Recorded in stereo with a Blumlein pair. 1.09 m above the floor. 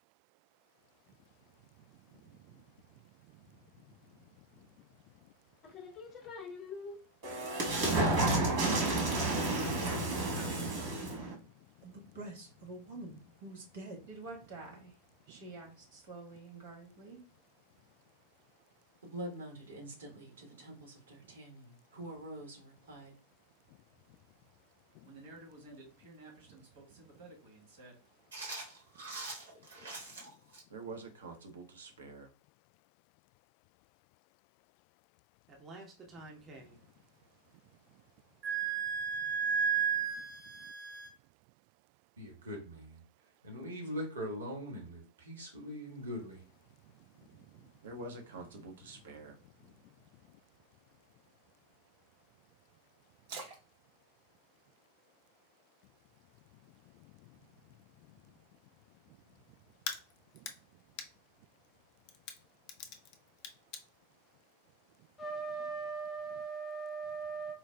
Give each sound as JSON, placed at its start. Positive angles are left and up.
{"t": 5.6, "sound": "singing", "azimuth_deg": 25, "distance_m": 0.6}
{"t": 7.2, "sound": "an explosion", "azimuth_deg": -50, "distance_m": 1.2}
{"t": 11.8, "sound": "a man speaking", "azimuth_deg": -60, "distance_m": 1.2}
{"t": 14.1, "sound": "a woman speaking", "azimuth_deg": -55, "distance_m": 1.2}
{"t": 19.0, "sound": "a woman speaking", "azimuth_deg": -70, "distance_m": 1.1}
{"t": 25.0, "sound": "a man speaking", "azimuth_deg": -55, "distance_m": 1.2}
{"t": 28.3, "sound": "chewing", "azimuth_deg": -70, "distance_m": 1.3}
{"t": 30.7, "sound": "a man speaking", "azimuth_deg": -65, "distance_m": 0.7}
{"t": 35.5, "sound": "a man speaking", "azimuth_deg": -25, "distance_m": 0.7}
{"t": 38.4, "sound": "a flute", "azimuth_deg": -45, "distance_m": 0.9}
{"t": 42.2, "sound": "a man speaking", "azimuth_deg": -70, "distance_m": 1.2}
{"t": 47.8, "sound": "a man speaking", "azimuth_deg": -60, "distance_m": 0.7}
{"t": 53.3, "sound": "a splash", "azimuth_deg": -50, "distance_m": 0.8}
{"t": 59.9, "sound": "a crack", "azimuth_deg": 40, "distance_m": 0.5}
{"t": 65.2, "sound": "a trumpet", "azimuth_deg": 5, "distance_m": 0.8}